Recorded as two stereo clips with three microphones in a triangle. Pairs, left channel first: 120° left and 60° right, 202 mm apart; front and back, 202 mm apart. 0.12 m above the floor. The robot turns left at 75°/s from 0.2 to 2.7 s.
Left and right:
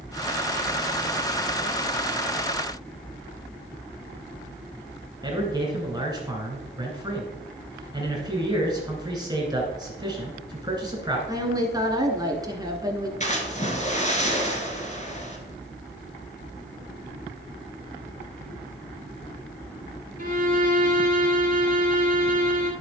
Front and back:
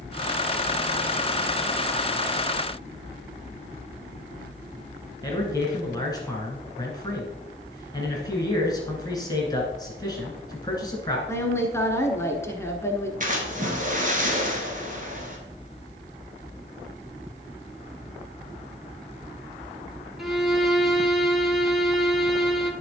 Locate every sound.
5.2 s a man speaking: 30° right, 1.8 m
11.3 s a woman speaking: 45° right, 1.0 m
13.2 s a splash: 155° left, 1.6 m
20.2 s a violin: 90° right, 1.3 m